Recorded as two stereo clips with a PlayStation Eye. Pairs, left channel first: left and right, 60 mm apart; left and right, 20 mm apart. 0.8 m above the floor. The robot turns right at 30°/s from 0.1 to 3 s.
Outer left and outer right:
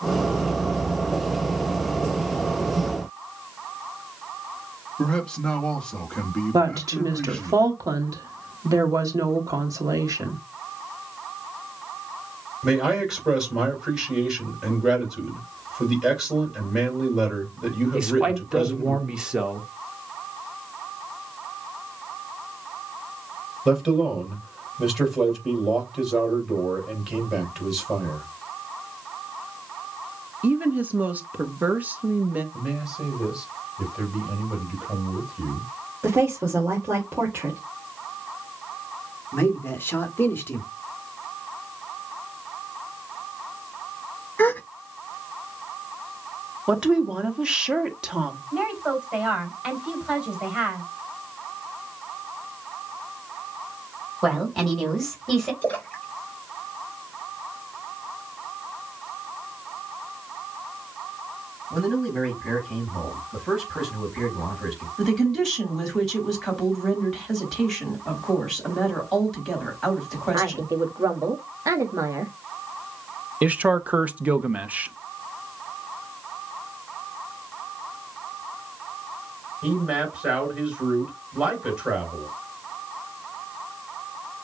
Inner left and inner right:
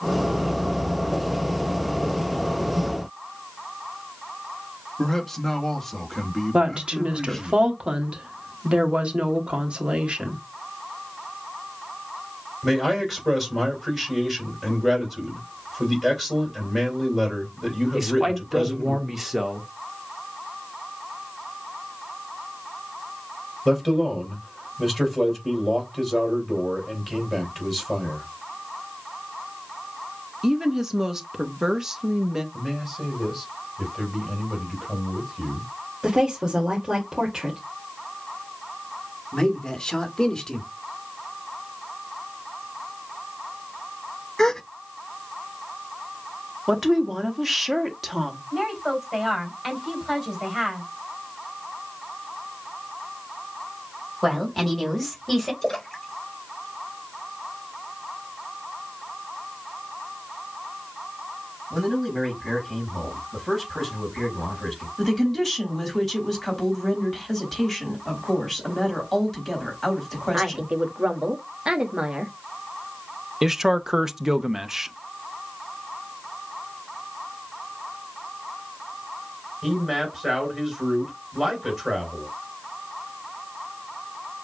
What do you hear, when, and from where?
5.0 s a man speaking: 15° left (ahead or behind), 1.3 m
6.5 s a woman speaking: 75° right (ahead or behind), 1.5 m
12.6 s a man speaking: 5° right (ahead or behind), 4 m
17.9 s a man speaking: 10° right (ahead or behind), 1.5 m
23.6 s a man speaking: centre (ahead or behind), 4 m
30.4 s a woman speaking: 30° right (ahead or behind), 1.0 m
32.5 s a man speaking: 5° right (ahead or behind), 4 m
36.0 s a woman speaking: 35° right (ahead or behind), 1.7 m
39.3 s a man speaking: 40° left (ahead or behind), 1.4 m
44.4 s a gasp: 35° left (ahead or behind), 0.6 m
46.7 s a woman speaking: 15° right (ahead or behind), 1.2 m
48.5 s a woman speaking: 15° right (ahead or behind), 3.5 m
54.2 s a woman speaking: 5° left (ahead or behind), 3.5 m
55.6 s a splash: 25° left (ahead or behind), 3.5 m
61.7 s a man speaking: centre (ahead or behind), 4.5 m
65.0 s a woman speaking: 10° left (ahead or behind), 4.5 m
70.3 s a woman speaking: 60° right (ahead or behind), 1.3 m
73.4 s a man speaking: 25° right (ahead or behind), 0.5 m
79.6 s a man speaking: 10° right (ahead or behind), 3.5 m